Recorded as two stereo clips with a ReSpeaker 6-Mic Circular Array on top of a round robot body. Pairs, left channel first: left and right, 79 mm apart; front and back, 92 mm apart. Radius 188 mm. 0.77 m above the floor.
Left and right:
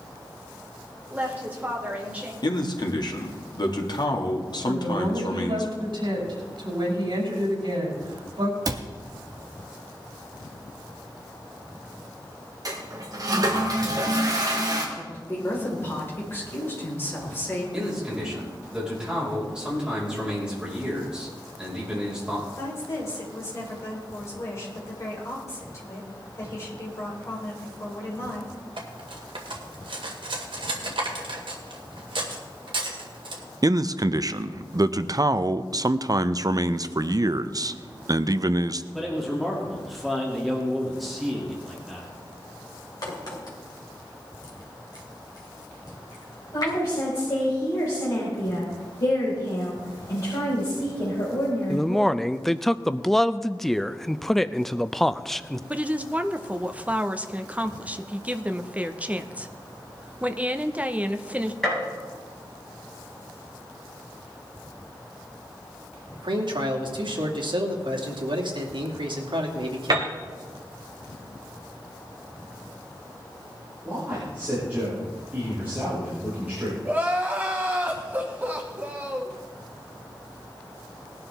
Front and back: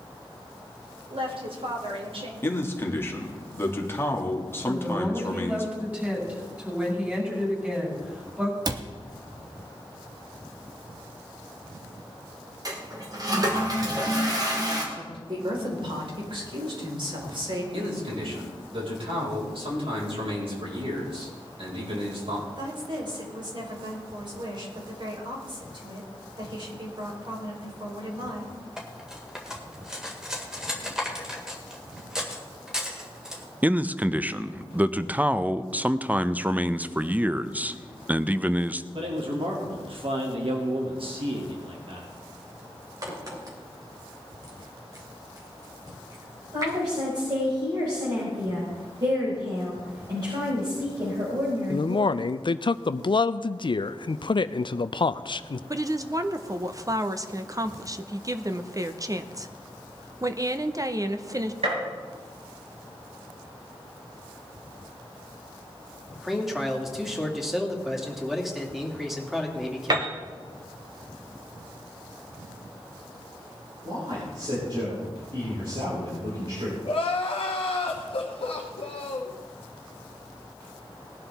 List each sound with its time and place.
1.1 s a woman speaking: 160° right, 3 m
2.4 s a man speaking: 65° left, 2.0 m
4.7 s a woman speaking: 105° right, 6.5 m
8.7 s a cupboard door: 135° right, 0.5 m
12.7 s a toilet flushing: 130° right, 2 m
14.9 s a woman speaking: 150° left, 4 m
17.7 s a man speaking: 170° right, 5 m
22.6 s a woman speaking: 145° left, 4 m
28.8 s cutlery clinking: 95° right, 1.8 m
33.6 s a man speaking: 110° right, 0.7 m
38.9 s a man speaking: straight behind, 2.5 m
43.0 s a crack: 130° left, 3 m
46.5 s a woman speaking: 140° left, 5 m
51.7 s a man speaking: 5° left, 0.6 m
55.7 s a woman speaking: 155° right, 1.1 m
61.6 s a gunshot: 175° left, 7 m
66.1 s a man speaking: 95° right, 2.5 m
69.9 s a piano: 135° right, 0.7 m
73.8 s a man speaking: 155° right, 5 m
76.8 s crying: 20° right, 1.0 m